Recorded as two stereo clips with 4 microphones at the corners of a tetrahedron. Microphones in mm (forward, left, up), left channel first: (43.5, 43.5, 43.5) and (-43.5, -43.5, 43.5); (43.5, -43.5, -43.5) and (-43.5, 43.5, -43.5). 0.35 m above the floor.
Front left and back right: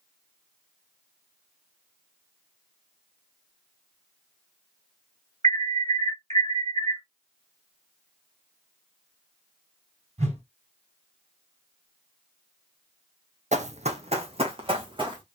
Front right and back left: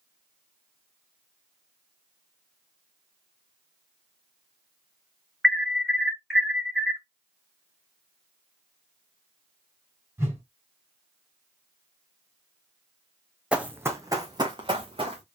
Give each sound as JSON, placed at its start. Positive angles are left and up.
{"t": 5.4, "sound": "an alarm", "azimuth_deg": -135, "distance_m": 2.5}
{"t": 10.2, "sound": "a whoosh", "azimuth_deg": -155, "distance_m": 4.0}
{"t": 13.5, "sound": "running footsteps", "azimuth_deg": -145, "distance_m": 1.1}